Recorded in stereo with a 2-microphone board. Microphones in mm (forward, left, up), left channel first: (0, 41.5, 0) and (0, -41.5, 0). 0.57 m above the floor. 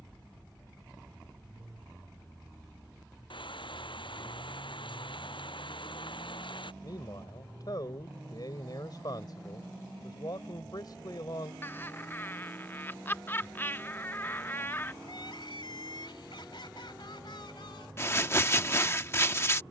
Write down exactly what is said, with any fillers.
Meanwhile, Toad, gay and irresponsible, was walking briskly along.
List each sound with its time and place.
3.3 s frying: 70° left (ahead or behind)
6.8 s a man speaking: 55° left (ahead or behind)
11.6 s laughter: 25° left (ahead or behind)
15.0 s crying: 65° left (ahead or behind)
18.0 s crumpling: 30° left (ahead or behind)